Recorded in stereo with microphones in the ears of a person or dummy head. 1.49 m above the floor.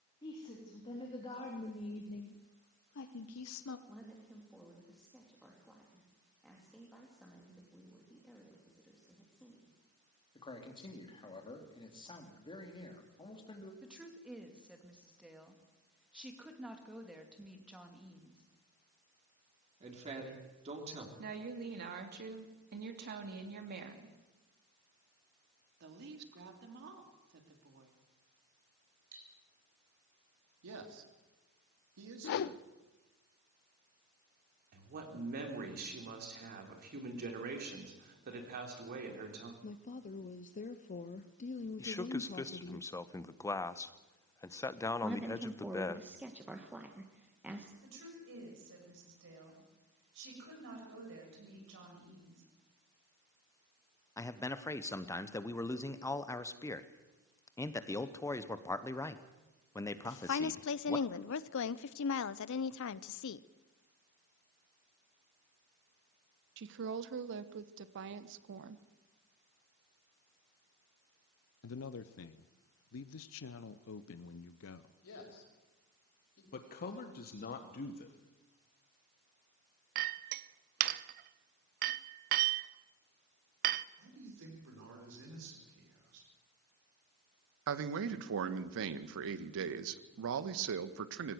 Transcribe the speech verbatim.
He sits with them in the garden in the evening. I think he snuck one of them come forward with a sketch of our flag, asking by signs if we were the aerial visitors they had seen. The cry continued, however, and it sounded very near, almost under... The truth is, said Missus Dale, she could not go there to meet John Eames. And Fanny, don't tell me. Now you're Lena, aren't you? And you're Tony, and you're Mary. The leaves grabbed them all, said the boy. Yes, he is here. What memories she must have of human generations that had passed away in her time. My father was, therefore, dealing with He shook his fist at himself in the glass and sat down on the edge of the bed. A sketch of our flag. Asked. The truth is, said Missus Dale, she could not go there to meet John Eames. I have been afraid sometimes that we were losing all our spirit, and that the old Tories were partly right when they prophesied. Finest place in what? England, worth going fifty miles at any time to see. She curled her lip with defiant scorn. And another thing, leave this channel open when you go. Yes. But color does not do that. Why do you think Bernard is innocent, he asked. Having waited for him in vain for eighty days, Raleigh sailed for Trinidad.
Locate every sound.
0.2 s a woman speaking: 30° left (ahead or behind), 3.5 m; by 3.8 s 65° left (ahead or behind), 1.1 m
3.9 s a woman speaking: 5° left (ahead or behind), 3 m
10.3 s a man speaking: 35° left (ahead or behind), 2.5 m
13.8 s a woman speaking: centre (ahead or behind), 2.5 m
19.8 s a man speaking: 40° right (ahead or behind), 3.5 m
21.2 s a woman speaking: 50° right (ahead or behind), 2.5 m
25.8 s a woman speaking: 60° right (ahead or behind), 3 m
29.1 s cutlery clinking: 65° right (ahead or behind), 6 m
30.6 s a man speaking: 85° right, 3 m
32.2 s a whoosh: 60° left (ahead or behind), 0.5 m
34.7 s a man speaking: 50° right (ahead or behind), 3.5 m
39.6 s a woman speaking: 45° left (ahead or behind), 0.8 m
41.8 s a man speaking: 20° left (ahead or behind), 0.8 m
45.0 s a woman speaking: 10° right (ahead or behind), 1.4 m
47.8 s a woman speaking: 75° right (ahead or behind), 7.5 m
54.2 s a man speaking: 20° left (ahead or behind), 0.9 m
60.0 s a woman speaking: 75° left (ahead or behind), 0.7 m
66.6 s a woman speaking: 70° right (ahead or behind), 1.1 m
71.6 s a man speaking: 65° left (ahead or behind), 0.8 m
75.0 s a man speaking: 75° left (ahead or behind), 6.5 m
76.5 s a man speaking: 55° left (ahead or behind), 1.3 m
80.0 s a clink: 50° right (ahead or behind), 0.7 m
84.0 s a man speaking: 80° right, 5 m
87.7 s a man speaking: 70° right (ahead or behind), 1.1 m